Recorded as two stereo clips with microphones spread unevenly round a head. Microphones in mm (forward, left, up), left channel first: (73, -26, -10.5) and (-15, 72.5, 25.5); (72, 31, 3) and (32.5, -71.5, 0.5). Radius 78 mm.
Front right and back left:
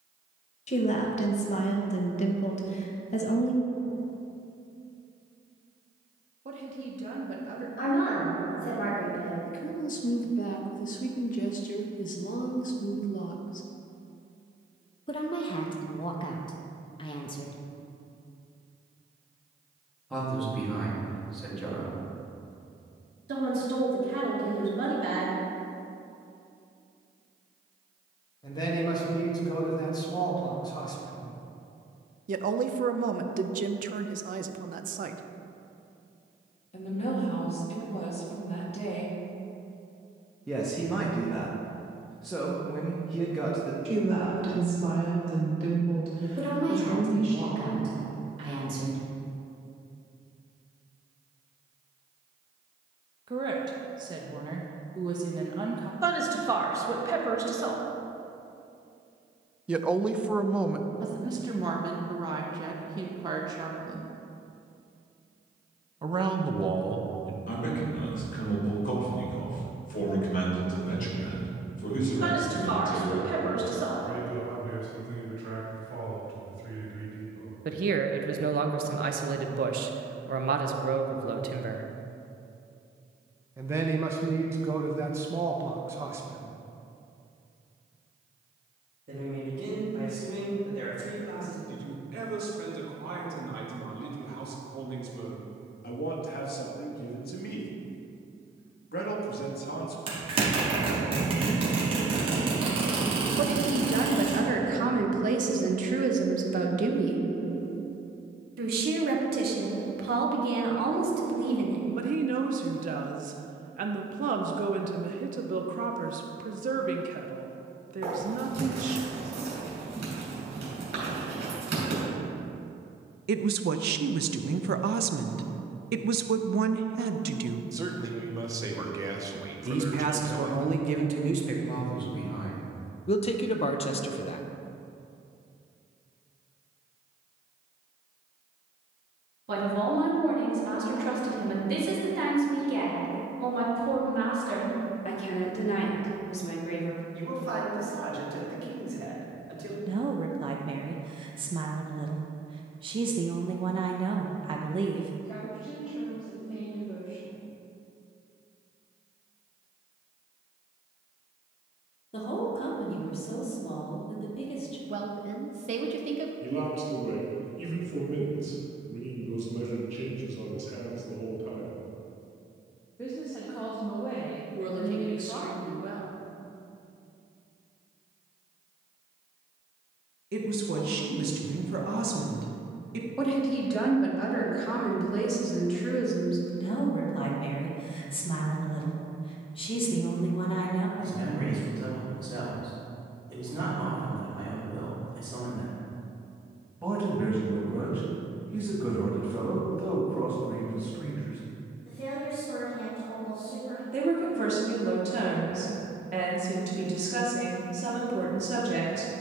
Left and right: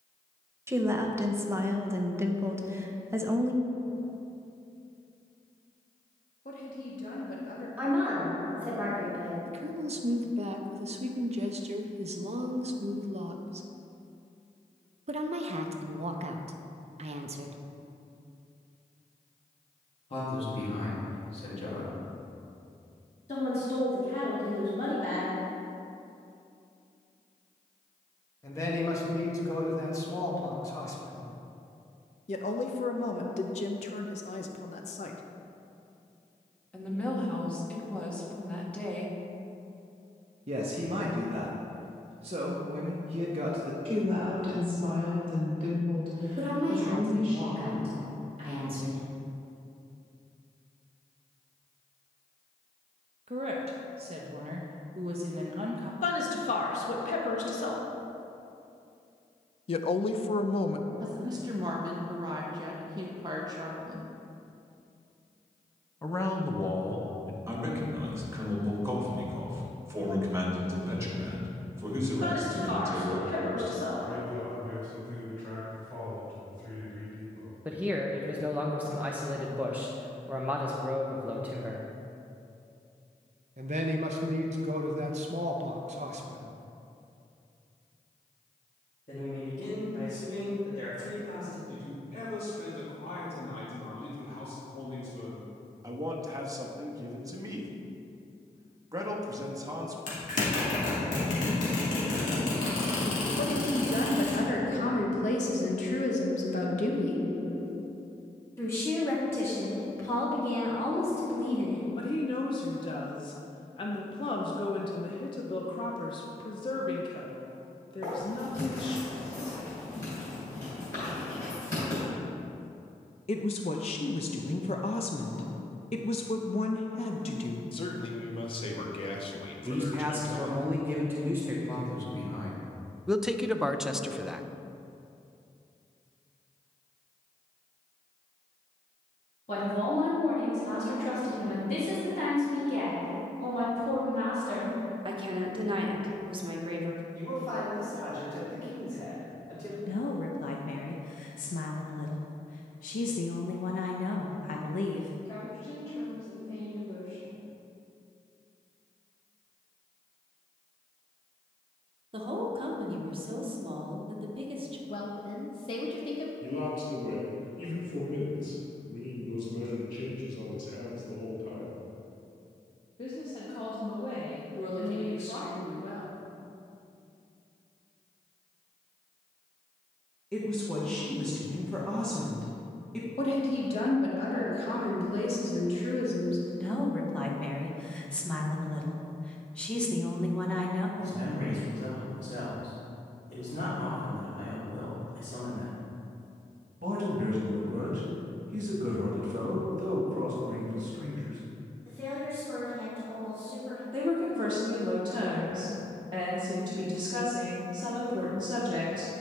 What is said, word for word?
She laughed and smiled and dimpled as only Colonel smoothed back with a sweeping gesture his long, smooth locks. Yet only for a moment did Jim turn his eyes upon that sight. She laughed and smiled and dimpled as only she could. Yet only for a moment. Around the wall, I recognized Colonel Polkovnikov, former commandant of Petrograd, for whose arrest military authorities. But here it was no longer some isolated bush or a modest grove of low timber. What had he done but utter commonplaces and truisms about duty? It was what she was doing for Osmond. It was what one had to do. These passes were only given to newspaper authors behind. We'll take you to Barchester for that. But of all my warnings, Master trusted him, and this is the thanks we get. Oh, my poor master. I cannot deny it, was my graver. You will find the sergeant at the King's Head until... No, replied Mary, smiling a little. She's the only one I know, I believe. Couched in terms of vain devotion. The whole company were so small that the biggest... Well, then, say what you think of... He lapsed away, even for minutes, meaning those measured changes on his hands the whole time. We're looking extremely well. It was what she was doing for Osmond. It... What had he done but utter commonplaces and truisms? No, replied Mary, smiling a little. She's the only one I know. His memories resemble themselves. It is not often that of my own will I summon them. Oh, I didn't hurt him, no grudge. He's a good-hearted fellow, though cross-breed with strangers. The failure spurred him to almost super... They were conversing in low tones, and seemed to be discussing some important subject.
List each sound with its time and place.
0.7 s a woman speaking: 45° right, 0.8 m
6.5 s a woman speaking: 95° left, 1.5 m
7.8 s a woman speaking: 35° right, 2.5 m
9.5 s a woman speaking: 85° right, 0.8 m
15.1 s a woman speaking: 95° right, 0.7 m
20.1 s a man speaking: 40° left, 2 m
23.3 s a woman speaking: 125° left, 2 m
28.4 s a man speaking: 5° left, 1.7 m
32.3 s a woman speaking: 100° left, 0.5 m
36.7 s a woman speaking: 10° right, 1.7 m
40.5 s a man speaking: 125° right, 0.8 m
43.9 s a woman speaking: 170° right, 1.8 m
46.4 s a woman speaking: 165° right, 1.8 m
53.3 s a woman speaking: 160° right, 0.8 m
56.0 s a woman speaking: 60° left, 1.2 m
59.7 s a woman speaking: 40° left, 0.5 m
61.0 s a woman speaking: 155° right, 0.8 m
66.0 s a man speaking: 90° left, 0.6 m
67.5 s a man speaking: 50° right, 2.0 m
72.2 s a woman speaking: 110° left, 2.5 m
74.0 s a man speaking: 145° left, 2.5 m
77.7 s a man speaking: 170° left, 0.6 m
83.6 s a man speaking: 150° right, 0.6 m
89.1 s a man speaking: 105° left, 2.5 m
91.7 s a man speaking: 125° left, 1.8 m
95.8 s a man speaking: 50° right, 1.2 m
100.1 s a zipper: 80° left, 2 m
103.4 s a woman speaking: 100° left, 1.0 m
108.6 s a woman speaking: 140° left, 1.2 m
112.0 s a woman speaking: 110° left, 0.6 m
118.0 s writing: 140° left, 2.5 m
123.3 s a woman speaking: 120° left, 0.5 m
127.7 s a man speaking: 60° left, 0.9 m
129.7 s a man speaking: 175° left, 0.7 m
131.7 s a man speaking: 10° left, 2 m
133.1 s a man speaking: 25° right, 0.5 m
139.5 s a woman speaking: 115° left, 2.5 m
145.1 s a woman speaking: 75° right, 1.2 m
147.1 s a man speaking: 140° left, 2 m
149.9 s a woman speaking: 75° left, 0.6 m
155.2 s a woman speaking: 10° left, 2.5 m
162.1 s a woman speaking: 80° right, 1.1 m
164.9 s a woman speaking: 100° left, 0.6 m
166.4 s a man speaking: 95° left, 2 m
173.0 s a woman speaking: 30° left, 1.3 m
174.6 s a woman speaking: 105° left, 1.6 m
180.3 s a woman speaking: 155° left, 1.2 m
183.2 s a woman speaking: 40° left, 2.0 m
186.6 s a woman speaking: 10° right, 1.5 m
191.0 s a man speaking: 70° left, 2.5 m
196.8 s a man speaking: 145° right, 1.4 m
201.8 s a woman speaking: straight ahead, 2.5 m
203.9 s a woman speaking: 175° right, 1.6 m